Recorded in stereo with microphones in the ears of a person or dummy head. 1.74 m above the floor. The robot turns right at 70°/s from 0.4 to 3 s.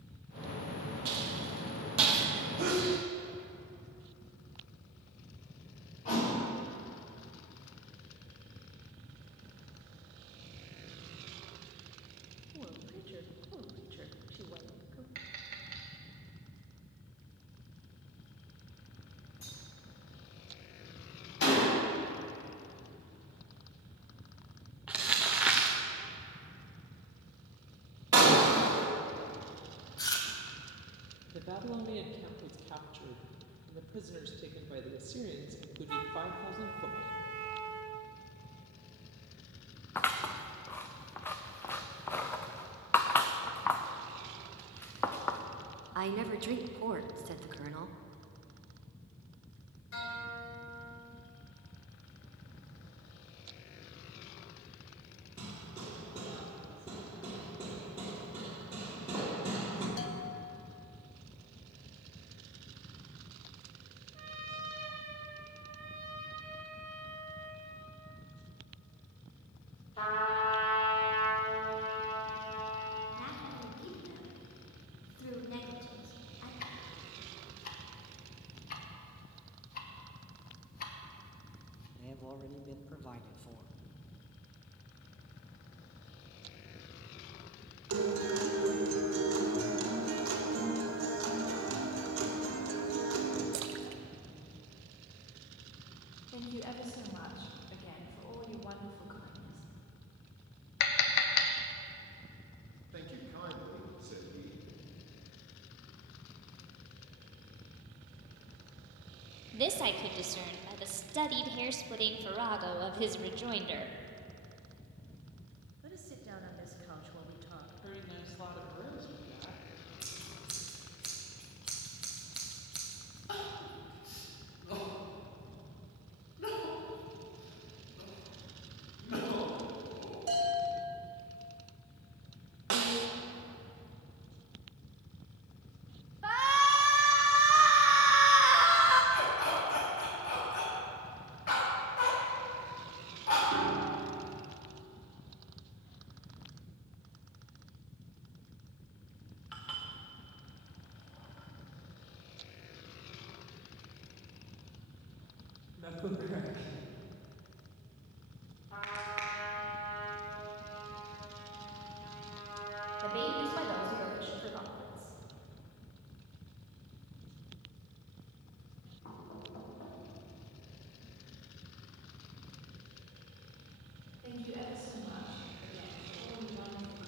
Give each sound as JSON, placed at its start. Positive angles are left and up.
{"t": 1.1, "sound": "a rattle", "side_deg": -50, "distance_m": 1.3}
{"t": 2.6, "sound": "a sneeze", "side_deg": -45, "distance_m": 0.8}
{"t": 6.0, "sound": "a thud", "side_deg": 50, "distance_m": 1.7}
{"t": 12.5, "sound": "a woman speaking", "side_deg": -20, "distance_m": 0.9}
{"t": 15.2, "sound": "tapping", "side_deg": -55, "distance_m": 1.0}
{"t": 19.4, "sound": "cutlery clinking", "side_deg": 30, "distance_m": 3.0}
{"t": 21.4, "sound": "a door slam", "side_deg": 70, "distance_m": 2.5}
{"t": 24.9, "sound": "crumpling", "side_deg": -10, "distance_m": 0.5}
{"t": 28.1, "sound": "breaking glass", "side_deg": -25, "distance_m": 2.0}
{"t": 30.0, "sound": "chewing", "side_deg": 30, "distance_m": 1.1}
{"t": 31.3, "sound": "a woman speaking", "side_deg": -35, "distance_m": 0.5}
{"t": 35.9, "sound": "a flute", "side_deg": -75, "distance_m": 0.5}
{"t": 40.0, "sound": "scissors", "side_deg": 5, "distance_m": 0.6}
{"t": 46.0, "sound": "a woman speaking", "side_deg": -70, "distance_m": 0.6}
{"t": 49.9, "sound": "a guitar", "side_deg": 65, "distance_m": 2.5}
{"t": 55.4, "sound": "hammering", "side_deg": -5, "distance_m": 2.0}
{"t": 60.0, "sound": "a bell", "side_deg": 80, "distance_m": 0.7}
{"t": 64.1, "sound": "a trumpet", "side_deg": -40, "distance_m": 1.0}
{"t": 70.0, "sound": "a trumpet", "side_deg": 40, "distance_m": 3.0}
{"t": 73.2, "sound": "a woman speaking", "side_deg": 65, "distance_m": 1.7}
{"t": 76.6, "sound": "ticking", "side_deg": 50, "distance_m": 1.0}
{"t": 82.0, "sound": "a man speaking", "side_deg": 15, "distance_m": 0.7}
{"t": 87.9, "sound": "a guitar", "side_deg": -70, "distance_m": 1.4}
{"t": 93.5, "sound": "a splash", "side_deg": -80, "distance_m": 0.6}
{"t": 96.3, "sound": "a woman speaking", "side_deg": 15, "distance_m": 0.8}
{"t": 100.8, "sound": "tapping", "side_deg": 50, "distance_m": 0.7}
{"t": 102.9, "sound": "a man speaking", "side_deg": -65, "distance_m": 1.5}
{"t": 109.5, "sound": "a woman speaking", "side_deg": -15, "distance_m": 0.7}
{"t": 115.8, "sound": "a woman speaking", "side_deg": -70, "distance_m": 1.0}
{"t": 117.8, "sound": "a woman speaking", "side_deg": 35, "distance_m": 1.5}
{"t": 120.0, "sound": "scissors", "side_deg": -10, "distance_m": 1.2}
{"t": 123.3, "sound": "crying", "side_deg": 45, "distance_m": 1.7}
{"t": 130.3, "sound": "a bell", "side_deg": -50, "distance_m": 3.0}
{"t": 132.7, "sound": "a snare drum", "side_deg": -85, "distance_m": 1.0}
{"t": 136.2, "sound": "a shout", "side_deg": -20, "distance_m": 0.6}
{"t": 139.1, "sound": "a dog barking", "side_deg": 45, "distance_m": 1.5}
{"t": 143.5, "sound": "a piano", "side_deg": -70, "distance_m": 0.6}
{"t": 149.5, "sound": "dishes clattering", "side_deg": 0, "distance_m": 1.0}
{"t": 155.8, "sound": "a crack", "side_deg": -20, "distance_m": 1.4}
{"t": 158.7, "sound": "a trumpet", "side_deg": 45, "distance_m": 3.0}
{"t": 163.0, "sound": "a woman speaking", "side_deg": -20, "distance_m": 1.8}
{"t": 169.0, "sound": "knocking", "side_deg": 70, "distance_m": 2.0}
{"t": 174.2, "sound": "a woman speaking", "side_deg": -55, "distance_m": 2.5}